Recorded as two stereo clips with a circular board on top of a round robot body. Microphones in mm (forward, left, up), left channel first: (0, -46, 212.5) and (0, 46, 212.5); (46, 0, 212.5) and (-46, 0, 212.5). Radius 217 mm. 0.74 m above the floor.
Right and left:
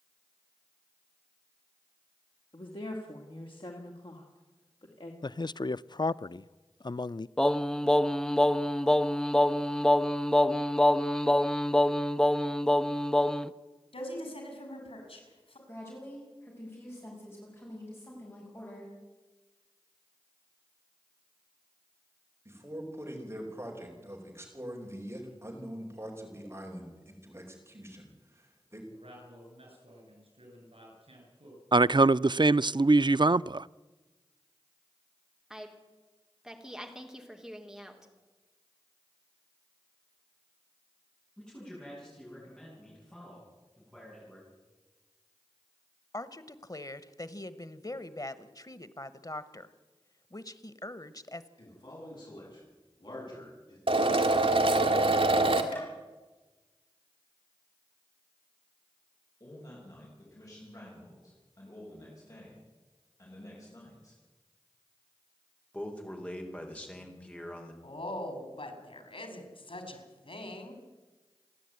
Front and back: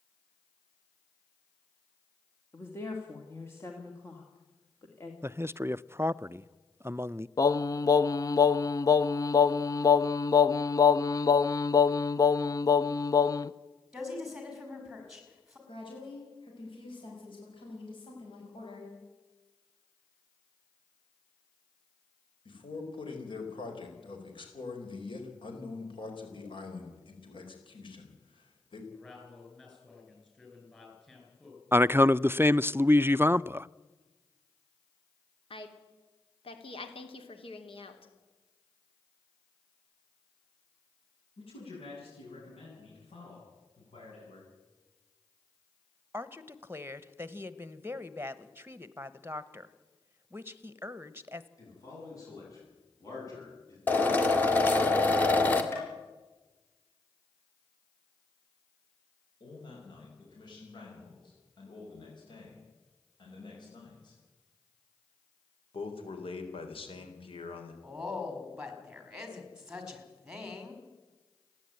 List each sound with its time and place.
2.5 s a woman speaking: 65° right, 2.5 m
5.2 s a man speaking: 120° right, 0.6 m
7.4 s singing: 10° right, 0.9 m
13.9 s a woman speaking: 95° right, 6.5 m
15.7 s a woman speaking: 25° right, 5.5 m
22.4 s a man speaking: 25° left, 5 m
28.9 s a man speaking: 80° left, 9 m
31.7 s a man speaking: 115° left, 0.5 m
35.5 s a woman speaking: 5° left, 3 m
41.4 s a man speaking: 10° right, 8.5 m
46.1 s a woman speaking: 120° right, 1.4 m
51.6 s a man speaking: 55° right, 9 m
53.9 s a drill: 70° left, 1.7 m
55.7 s tapping: 65° right, 6.5 m
59.4 s a man speaking: 35° right, 6.5 m
65.7 s a man speaking: 15° right, 4 m
67.8 s a woman speaking: 95° right, 4.5 m